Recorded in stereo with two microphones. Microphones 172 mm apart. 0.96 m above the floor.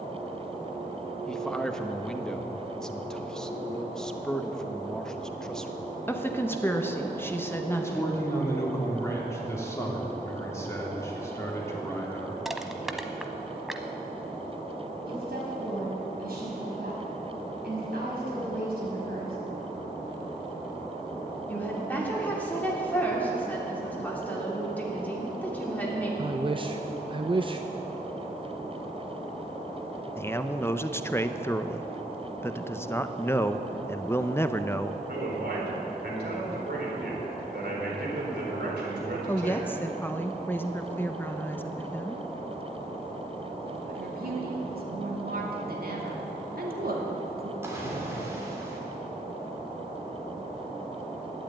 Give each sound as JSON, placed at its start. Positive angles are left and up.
{"t": 1.3, "sound": "a man speaking", "side_deg": 5, "distance_m": 1.0}
{"t": 6.1, "sound": "a woman speaking", "side_deg": 15, "distance_m": 1.1}
{"t": 7.7, "sound": "a man speaking", "side_deg": 15, "distance_m": 2.5}
{"t": 12.4, "sound": "crushing", "side_deg": -5, "distance_m": 0.9}
{"t": 15.1, "sound": "a woman speaking", "side_deg": -65, "distance_m": 5.5}
{"t": 21.5, "sound": "a woman speaking", "side_deg": 10, "distance_m": 3.0}
{"t": 26.2, "sound": "a man speaking", "side_deg": -30, "distance_m": 0.6}
{"t": 30.1, "sound": "a man speaking", "side_deg": 15, "distance_m": 0.6}
{"t": 35.1, "sound": "a man speaking", "side_deg": -75, "distance_m": 4.0}
{"t": 39.3, "sound": "a woman speaking", "side_deg": 10, "distance_m": 0.8}
{"t": 43.9, "sound": "a woman speaking", "side_deg": -60, "distance_m": 2.5}
{"t": 47.6, "sound": "a splash", "side_deg": -15, "distance_m": 3.0}